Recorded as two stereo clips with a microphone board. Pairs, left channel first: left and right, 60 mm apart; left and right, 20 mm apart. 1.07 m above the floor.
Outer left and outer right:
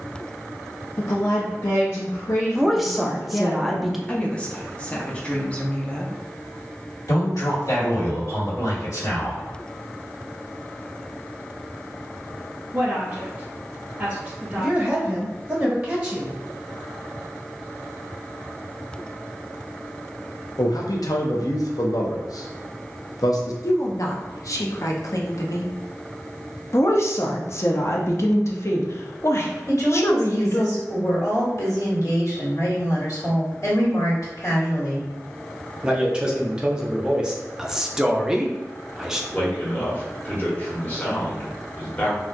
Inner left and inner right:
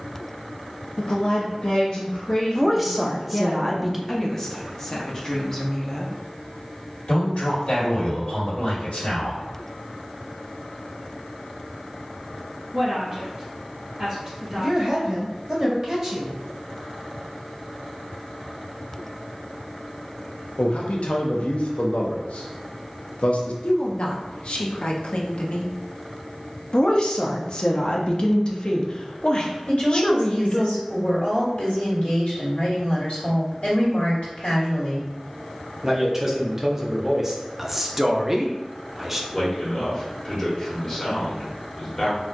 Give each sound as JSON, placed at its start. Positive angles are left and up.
{"t": 1.0, "sound": "a woman speaking", "side_deg": 55, "distance_m": 0.6}
{"t": 2.5, "sound": "a woman speaking", "side_deg": 0, "distance_m": 0.6}
{"t": 4.1, "sound": "a woman speaking", "side_deg": 20, "distance_m": 0.7}
{"t": 7.1, "sound": "a man speaking", "side_deg": 65, "distance_m": 1.7}
{"t": 12.7, "sound": "a woman speaking", "side_deg": -30, "distance_m": 1.6}
{"t": 14.6, "sound": "a man speaking", "side_deg": -20, "distance_m": 1.3}
{"t": 20.6, "sound": "a man speaking", "side_deg": 80, "distance_m": 0.6}
{"t": 23.6, "sound": "a woman speaking", "side_deg": 60, "distance_m": 0.6}
{"t": 26.7, "sound": "a woman speaking", "side_deg": 50, "distance_m": 0.6}
{"t": 29.7, "sound": "a woman speaking", "side_deg": 65, "distance_m": 1.7}
{"t": 35.8, "sound": "a man speaking", "side_deg": -15, "distance_m": 0.6}
{"t": 37.6, "sound": "a man speaking", "side_deg": -10, "distance_m": 0.5}
{"t": 39.3, "sound": "a man speaking", "side_deg": 30, "distance_m": 1.2}